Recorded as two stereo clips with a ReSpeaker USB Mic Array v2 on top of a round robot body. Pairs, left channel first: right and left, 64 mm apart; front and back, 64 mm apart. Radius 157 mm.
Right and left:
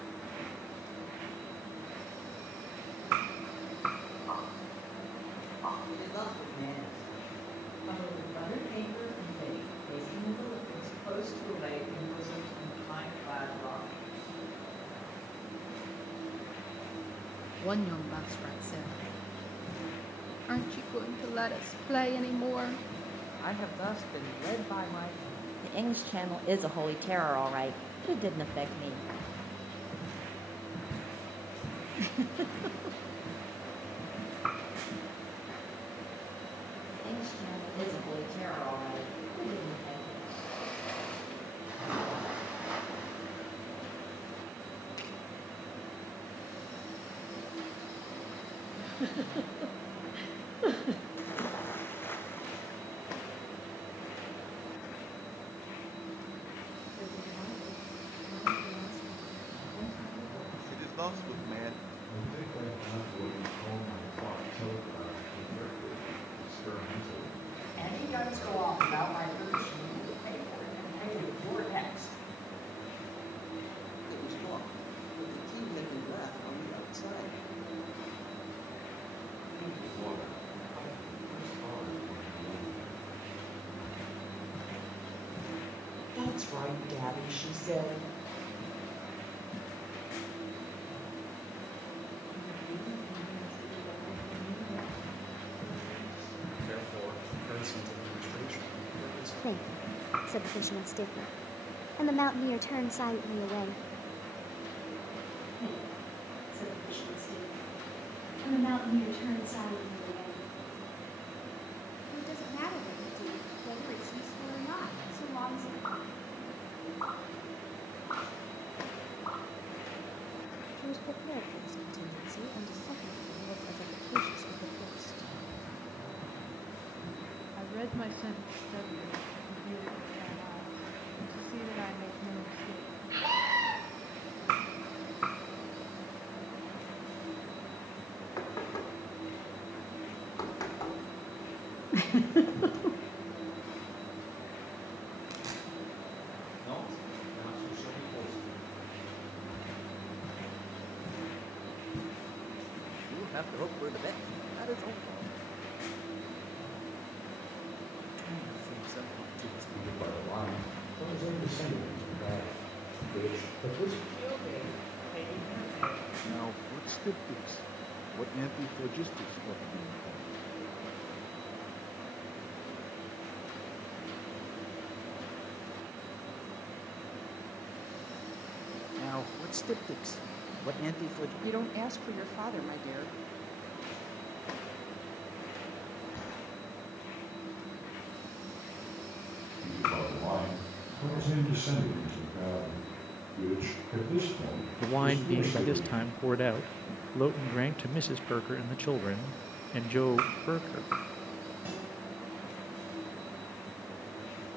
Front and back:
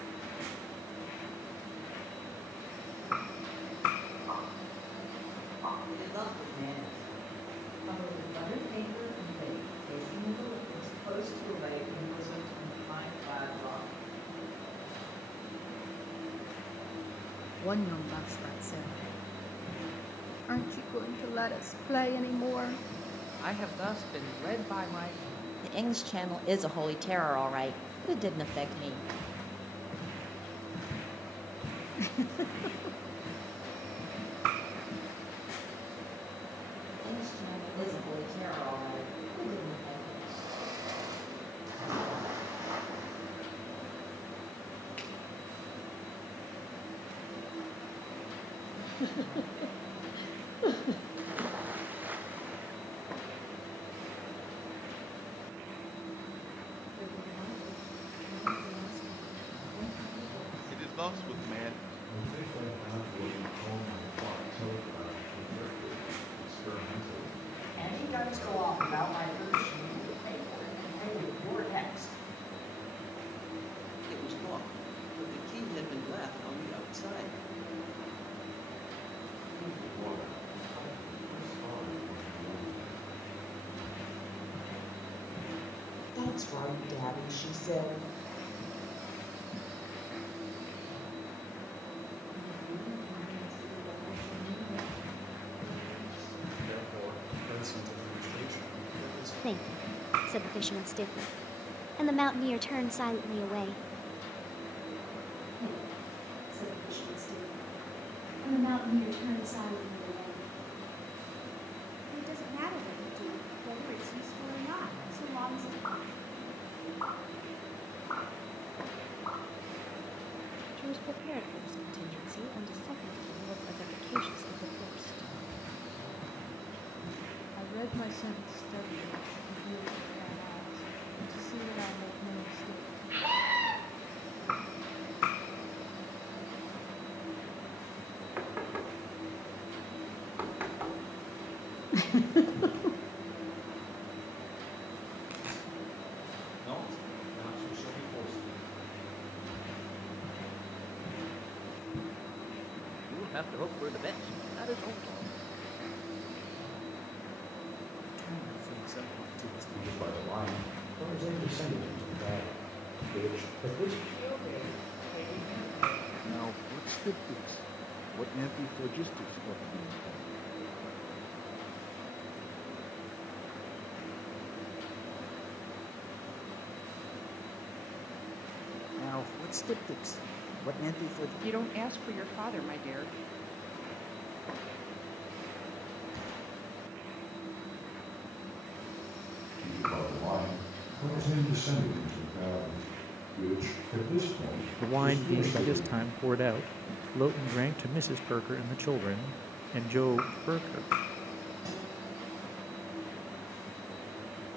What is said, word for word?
It loves bananas. Cover with buttered paper and bake, basting until it cooks close to a lake embosomed in pine-clad rock. One young buckshot said, "Aren't you going to let us play anymore?" I have thus been led by my king. The English Channel is a holy terror, all right, but it didn't affect me. The English Channel is a holy terror, all right, but it didn't affect me. It is thus with man. When things like that wasn't home on the clock telegraph correctly, experimentally. Any guns go off without my permission, you will pay for it, and pay with your necks. It was locked, but the key had been left on the outside. Pools of water, you collected the first stars on your lily pad. That's right, Daddy, she said. Can the human Indians get a ride from you until after the race? Therefore, her sense of administration and purpose. Thank you, said the fisherman stiffly, and the mountaineer turned silently away. Thank you, said the fisherman stiffly, and the mountaineer turned silently away. Well, it doesn't matter what you do, whether it's useful or not, so long as it's... He was prepared for this contingency, and the second key was as efficacious as the first. I read my sentence steadily, and viewed it with cat eyes, to see that I made no mistake. Not, perhaps we shall be forced to. You'll have to hope for the best. That is all, Tom. Turn your face up, what didst thee? By the lion, Tarzan descended into the valley, which at this She obeyed, hanging her head. Now, what styptics, what antiphlogistics ought to be employed? Now, what styptics, what antiphlogistics? You don't ask for your father, my dear. Heeded by the lion, Tarzan descended into the valley, which, at this point... The wine being by this time poured out, Lowton drank to Missus Perker and the children, and Joe to Perker.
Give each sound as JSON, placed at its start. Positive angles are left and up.
{"t": 4.3, "sound": "a pop", "azimuth_deg": -175, "distance_m": 10.0}
{"t": 5.9, "sound": "a man speaking", "azimuth_deg": -135, "distance_m": 3.5}
{"t": 7.8, "sound": "a woman speaking", "azimuth_deg": -135, "distance_m": 5.5}
{"t": 10.7, "sound": "a woman speaking", "azimuth_deg": -165, "distance_m": 7.5}
{"t": 17.6, "sound": "a woman speaking", "azimuth_deg": -25, "distance_m": 0.9}
{"t": 23.4, "sound": "a man speaking", "azimuth_deg": -95, "distance_m": 1.6}
{"t": 25.6, "sound": "a woman speaking", "azimuth_deg": 110, "distance_m": 1.1}
{"t": 32.0, "sound": "a giggle", "azimuth_deg": 45, "distance_m": 0.9}
{"t": 36.9, "sound": "a woman speaking", "azimuth_deg": -165, "distance_m": 9.0}
{"t": 40.3, "sound": "a sliding door", "azimuth_deg": -160, "distance_m": 2.5}
{"t": 41.7, "sound": "a splash", "azimuth_deg": 160, "distance_m": 10.0}
{"t": 45.0, "sound": "a finger snap", "azimuth_deg": -65, "distance_m": 5.0}
{"t": 48.8, "sound": "a giggle", "azimuth_deg": 10, "distance_m": 0.5}
{"t": 51.2, "sound": "a splash", "azimuth_deg": -130, "distance_m": 1.5}
{"t": 57.0, "sound": "a woman speaking", "azimuth_deg": 180, "distance_m": 7.5}
{"t": 60.7, "sound": "a man speaking", "azimuth_deg": 110, "distance_m": 0.8}
{"t": 62.1, "sound": "a man speaking", "azimuth_deg": -155, "distance_m": 4.5}
{"t": 67.5, "sound": "a man speaking", "azimuth_deg": -45, "distance_m": 6.0}
{"t": 74.1, "sound": "a woman speaking", "azimuth_deg": -85, "distance_m": 2.5}
{"t": 79.5, "sound": "a man speaking", "azimuth_deg": 155, "distance_m": 8.5}
{"t": 86.2, "sound": "a woman speaking", "azimuth_deg": 15, "distance_m": 3.5}
{"t": 92.3, "sound": "a woman speaking", "azimuth_deg": -145, "distance_m": 3.0}
{"t": 96.7, "sound": "a man speaking", "azimuth_deg": 165, "distance_m": 3.5}
{"t": 99.4, "sound": "a woman speaking", "azimuth_deg": -80, "distance_m": 0.7}
{"t": 105.6, "sound": "a woman speaking", "azimuth_deg": -150, "distance_m": 7.5}
{"t": 112.1, "sound": "a woman speaking", "azimuth_deg": -135, "distance_m": 3.0}
{"t": 115.8, "sound": "a pop", "azimuth_deg": -50, "distance_m": 6.5}
{"t": 120.8, "sound": "a woman speaking", "azimuth_deg": -105, "distance_m": 1.2}
{"t": 127.6, "sound": "a woman speaking", "azimuth_deg": 25, "distance_m": 1.5}
{"t": 133.1, "sound": "a scream", "azimuth_deg": 125, "distance_m": 4.0}
{"t": 138.4, "sound": "knocking", "azimuth_deg": -120, "distance_m": 1.9}
{"t": 141.9, "sound": "a giggle", "azimuth_deg": -40, "distance_m": 0.6}
{"t": 145.3, "sound": "tearing paper", "azimuth_deg": 120, "distance_m": 1.3}
{"t": 146.6, "sound": "a man speaking", "azimuth_deg": -75, "distance_m": 3.5}
{"t": 153.0, "sound": "a man speaking", "azimuth_deg": 115, "distance_m": 0.9}
{"t": 158.1, "sound": "a man speaking", "azimuth_deg": 40, "distance_m": 2.0}
{"t": 159.8, "sound": "a man speaking", "azimuth_deg": -110, "distance_m": 2.5}
{"t": 164.1, "sound": "a woman speaking", "azimuth_deg": -10, "distance_m": 3.5}
{"t": 166.2, "sound": "a man speaking", "azimuth_deg": -45, "distance_m": 0.6}
{"t": 179.0, "sound": "a man speaking", "azimuth_deg": -15, "distance_m": 0.8}
{"t": 181.4, "sound": "a woman speaking", "azimuth_deg": 115, "distance_m": 1.1}
{"t": 186.1, "sound": "a gunshot", "azimuth_deg": -145, "distance_m": 4.0}
{"t": 189.6, "sound": "a man speaking", "azimuth_deg": 140, "distance_m": 5.5}
{"t": 194.8, "sound": "a man speaking", "azimuth_deg": -150, "distance_m": 0.6}
{"t": 201.7, "sound": "a guitar", "azimuth_deg": 150, "distance_m": 5.5}